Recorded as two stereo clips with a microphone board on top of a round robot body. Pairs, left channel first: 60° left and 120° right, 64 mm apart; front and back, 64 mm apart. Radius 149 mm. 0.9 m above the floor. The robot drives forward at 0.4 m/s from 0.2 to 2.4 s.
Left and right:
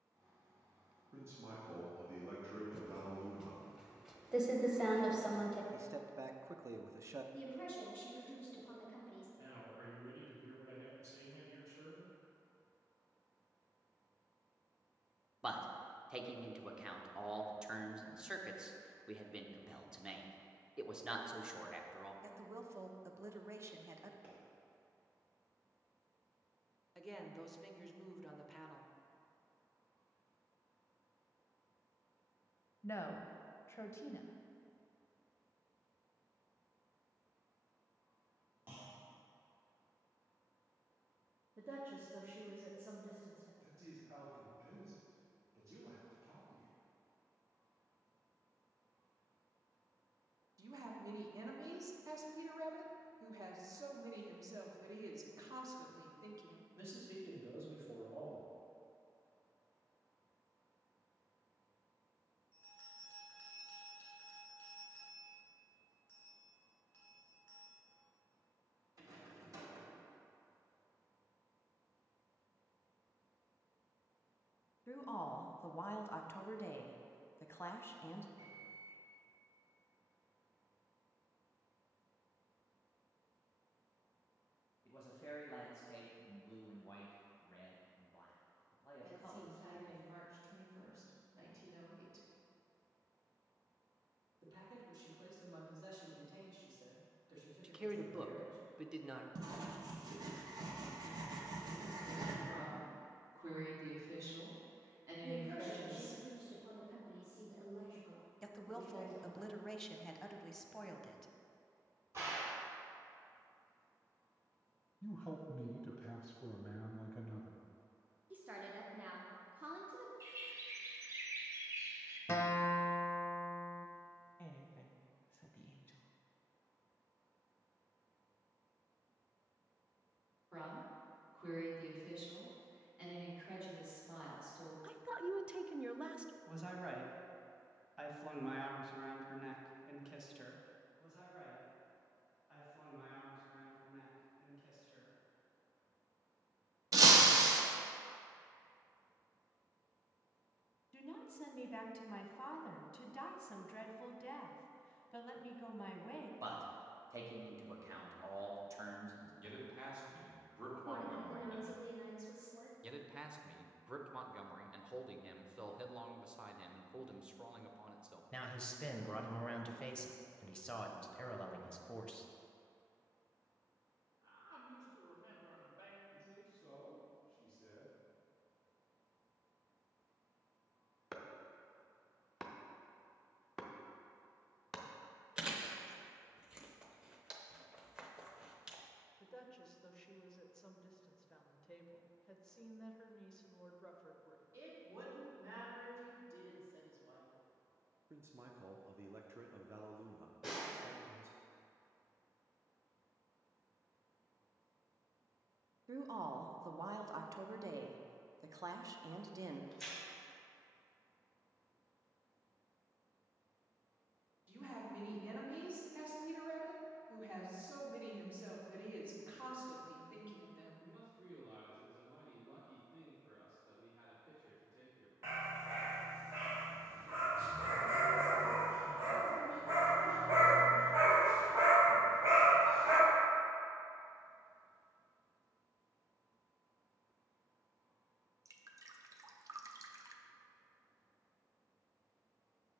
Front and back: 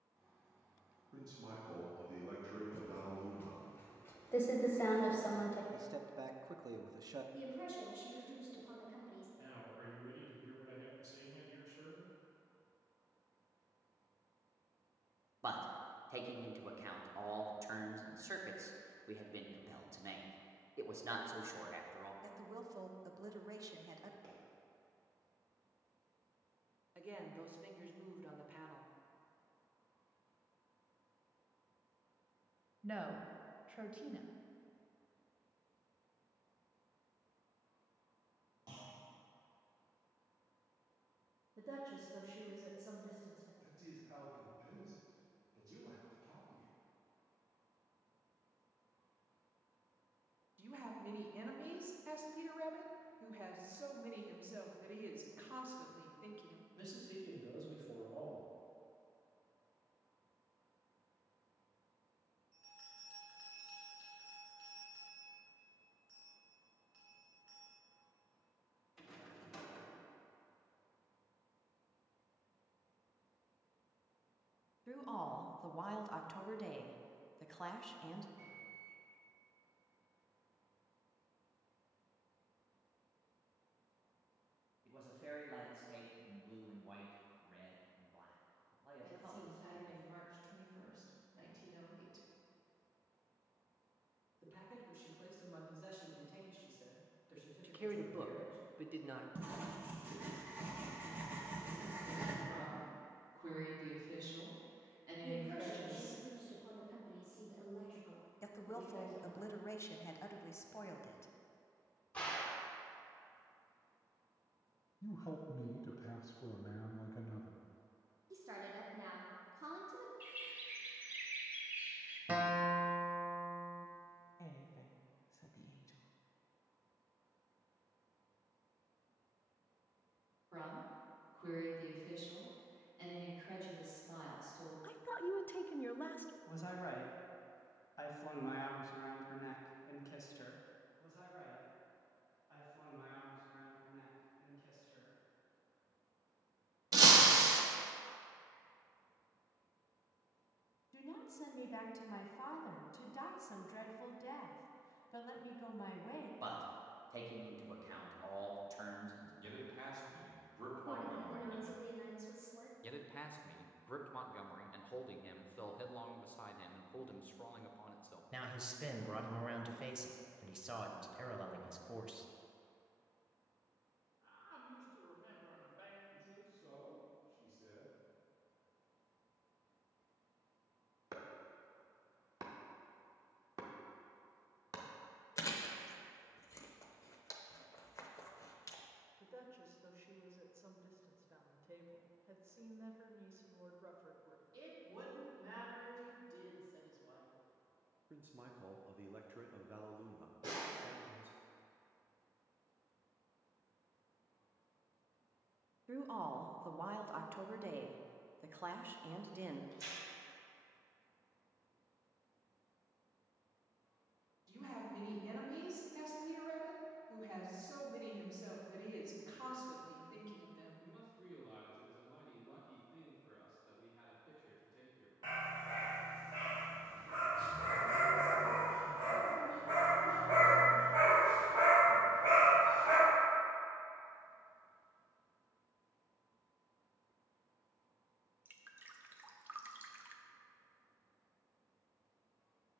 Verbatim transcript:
Prince Michael of the Electric Dalaluha. This is the sound of someone taking... He stepped back quickly with a shut... The impression she produced upon the companies... Now, are you ready to hear what I have to say, my dear sir? But, taking into account all the turns and circuits we had been compelled to make, it was not so short after all. Yet the willful obliteration had... Un Again, those fingers moved on the panel. No, Trotina. The Duchess, though she was at some distance... That is how I compose it, but you have to copy it. Do you have many enemies? Asked Peter Rabbit, who has so many himself that he is constantly thinking of... Missus Egan goes before all. Through all the wild October day, the clash and... It was a fairy landscape in blue and white, red and black. A play of I'd colors. Seen Saturday, March twenty-first, nineteen oh eight. The packet which she placed in my possession contains, she said, the certificate. She carried a book, marriage, but did not... From? Queried the official. An the impression she produced upon the company seemed electrical. Yet the willful obliteration had utterly spoiled it. You helped me to pass for a man like another. He started up now, calling to the... Anything, said the angel. From? Queried the official, and an incredulous smile stole... I thought you had taken your last... Was I right? I flung my arms around her neck and kissed her. Was I right? I flung my arms around her neck and kissed her. Do not send me back to my father to die some dreadful death, but let me go my way. But, taking into account all the turns and... Yet it passed me, gripped Montgomery and... of Leonidas was slit. Yet it passed me, gripped Montgomery, and holding him, fell headlong beside him and pulled him sprawling upon itself. Now his spin brought him around to face it, and he saw it was paralleling his course. I'm used to remembering bands. It is so, she said. The Duchess, though she was at some distance down the table, had seen that her niece and Lord Rufford were... It wouldn't matter if you did, said his wife. Prince Michael of the Electorate of Dalaluha said to his... Through all the wild October day, the clash and din... Do you have many enemies? Asked Peter Rabbit, who has so many himself that he is constantly thinking of them. You must realize it was a mighty lucky thing for us that we had a pitcher to take your place.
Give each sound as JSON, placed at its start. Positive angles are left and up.
{"t": 1.1, "sound": "a man speaking", "azimuth_deg": -165, "distance_m": 1.4}
{"t": 2.7, "sound": "typing on a keyboard", "azimuth_deg": -40, "distance_m": 1.1}
{"t": 5.7, "sound": "a man speaking", "azimuth_deg": -165, "distance_m": 0.6}
{"t": 7.3, "sound": "a woman speaking", "azimuth_deg": 130, "distance_m": 2.0}
{"t": 9.4, "sound": "a man speaking", "azimuth_deg": -155, "distance_m": 2.0}
{"t": 15.4, "sound": "a man speaking", "azimuth_deg": 165, "distance_m": 0.9}
{"t": 22.2, "sound": "a woman speaking", "azimuth_deg": -165, "distance_m": 0.8}
{"t": 24.2, "sound": "a pop", "azimuth_deg": 175, "distance_m": 2.0}
{"t": 26.9, "sound": "a woman speaking", "azimuth_deg": 145, "distance_m": 0.9}
{"t": 32.8, "sound": "a woman speaking", "azimuth_deg": 110, "distance_m": 0.7}
{"t": 38.7, "sound": "a clunk", "azimuth_deg": 180, "distance_m": 1.2}
{"t": 41.6, "sound": "a woman speaking", "azimuth_deg": -175, "distance_m": 1.0}
{"t": 43.6, "sound": "a man speaking", "azimuth_deg": -160, "distance_m": 1.4}
{"t": 50.6, "sound": "a woman speaking", "azimuth_deg": -120, "distance_m": 1.2}
{"t": 56.8, "sound": "a man speaking", "azimuth_deg": -170, "distance_m": 2.0}
{"t": 62.5, "sound": "a bell", "azimuth_deg": 120, "distance_m": 1.4}
{"t": 69.0, "sound": "a rattle", "azimuth_deg": -95, "distance_m": 1.4}
{"t": 74.9, "sound": "a woman speaking", "azimuth_deg": 80, "distance_m": 0.7}
{"t": 78.4, "sound": "a microwave", "azimuth_deg": -145, "distance_m": 1.7}
{"t": 84.8, "sound": "a man speaking", "azimuth_deg": 115, "distance_m": 0.8}
{"t": 89.0, "sound": "a woman speaking", "azimuth_deg": -160, "distance_m": 1.8}
{"t": 94.4, "sound": "a man speaking", "azimuth_deg": -120, "distance_m": 1.9}
{"t": 97.6, "sound": "a man speaking", "azimuth_deg": 180, "distance_m": 0.8}
{"t": 99.3, "sound": "writing", "azimuth_deg": -115, "distance_m": 0.9}
{"t": 102.5, "sound": "a woman speaking", "azimuth_deg": -160, "distance_m": 2.5}
{"t": 105.2, "sound": "a woman speaking", "azimuth_deg": -105, "distance_m": 1.7}
{"t": 108.4, "sound": "a woman speaking", "azimuth_deg": -20, "distance_m": 0.8}
{"t": 112.1, "sound": "a gunshot", "azimuth_deg": -75, "distance_m": 1.4}
{"t": 115.0, "sound": "a man speaking", "azimuth_deg": -20, "distance_m": 0.8}
{"t": 118.3, "sound": "a woman speaking", "azimuth_deg": 180, "distance_m": 0.9}
{"t": 120.2, "sound": "a bird", "azimuth_deg": -130, "distance_m": 1.2}
{"t": 122.3, "sound": "a guitar", "azimuth_deg": 110, "distance_m": 0.6}
{"t": 124.4, "sound": "a woman speaking", "azimuth_deg": 5, "distance_m": 0.6}
{"t": 130.5, "sound": "a woman speaking", "azimuth_deg": 165, "distance_m": 2.5}
{"t": 134.8, "sound": "a woman speaking", "azimuth_deg": -55, "distance_m": 0.6}
{"t": 136.5, "sound": "a man speaking", "azimuth_deg": -35, "distance_m": 1.0}
{"t": 141.0, "sound": "a man speaking", "azimuth_deg": 160, "distance_m": 2.5}
{"t": 146.9, "sound": "breaking glass", "azimuth_deg": -155, "distance_m": 0.6}
{"t": 150.9, "sound": "a woman speaking", "azimuth_deg": -15, "distance_m": 0.8}
{"t": 156.4, "sound": "a man speaking", "azimuth_deg": -155, "distance_m": 1.4}
{"t": 159.4, "sound": "a man speaking", "azimuth_deg": 170, "distance_m": 1.9}
{"t": 160.7, "sound": "a woman speaking", "azimuth_deg": -130, "distance_m": 2.0}
{"t": 162.8, "sound": "a man speaking", "azimuth_deg": -55, "distance_m": 0.8}
{"t": 168.3, "sound": "a man speaking", "azimuth_deg": 115, "distance_m": 0.9}
{"t": 174.2, "sound": "a woman speaking", "azimuth_deg": -150, "distance_m": 2.0}
{"t": 176.1, "sound": "a man speaking", "azimuth_deg": 135, "distance_m": 1.9}
{"t": 181.1, "sound": "chopping", "azimuth_deg": 145, "distance_m": 0.5}
{"t": 185.4, "sound": "chewing", "azimuth_deg": -45, "distance_m": 0.7}
{"t": 189.2, "sound": "a woman speaking", "azimuth_deg": 140, "distance_m": 1.0}
{"t": 194.5, "sound": "a woman speaking", "azimuth_deg": -165, "distance_m": 2.0}
{"t": 198.1, "sound": "a man speaking", "azimuth_deg": -135, "distance_m": 0.7}
{"t": 200.4, "sound": "a snare drum", "azimuth_deg": 155, "distance_m": 1.0}
{"t": 205.9, "sound": "a woman speaking", "azimuth_deg": -125, "distance_m": 0.7}
{"t": 209.7, "sound": "tearing paper", "azimuth_deg": 145, "distance_m": 1.3}
{"t": 214.5, "sound": "a woman speaking", "azimuth_deg": 175, "distance_m": 2.0}
{"t": 220.8, "sound": "a man speaking", "azimuth_deg": -100, "distance_m": 1.8}
{"t": 225.2, "sound": "a dog barking", "azimuth_deg": -170, "distance_m": 1.7}
{"t": 238.4, "sound": "dripping", "azimuth_deg": -125, "distance_m": 0.7}